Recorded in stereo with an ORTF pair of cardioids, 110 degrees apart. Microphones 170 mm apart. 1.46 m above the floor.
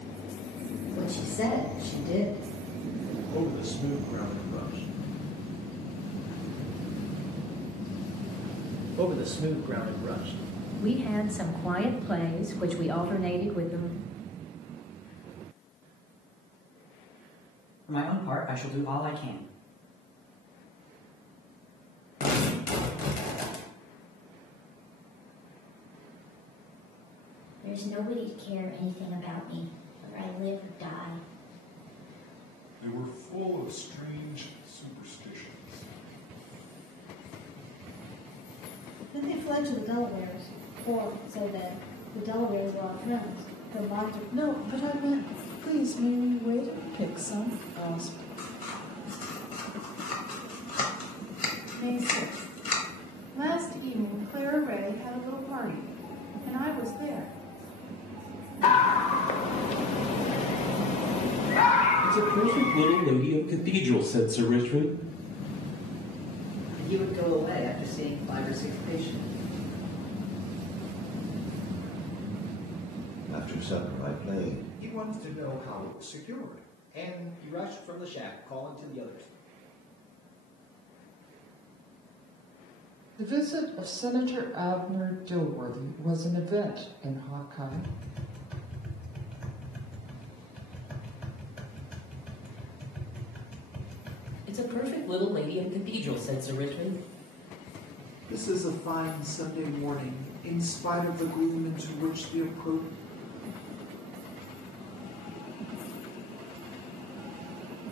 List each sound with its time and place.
0.9 s a woman speaking: 70° left, 0.9 m
3.3 s a man speaking: 45° left, 0.7 m
9.0 s a man speaking: 30° right, 0.6 m
10.8 s a woman speaking: 5° left, 0.6 m
17.9 s a man speaking: 45° left, 0.8 m
22.2 s tearing paper: 65° left, 0.9 m
27.6 s a woman speaking: 70° left, 0.9 m
32.8 s a man speaking: 60° left, 0.9 m
39.1 s a woman speaking: 65° left, 1.0 m
44.3 s a woman speaking: 25° left, 0.6 m
48.4 s scissors: 60° left, 0.8 m
51.8 s a woman speaking: 20° right, 0.7 m
58.6 s a scream: 45° left, 0.6 m
62.0 s a man speaking: 70° left, 1.1 m
66.8 s a man speaking: 70° left, 1.2 m
73.3 s a man speaking: 35° left, 0.6 m
74.8 s a man speaking: 70° left, 0.9 m
77.4 s a man speaking: 40° left, 0.6 m
83.2 s a woman speaking: 25° right, 0.7 m
87.7 s tapping: 5° right, 0.7 m
94.5 s a man speaking: 70° left, 1.0 m
98.3 s a woman speaking: 70° left, 1.3 m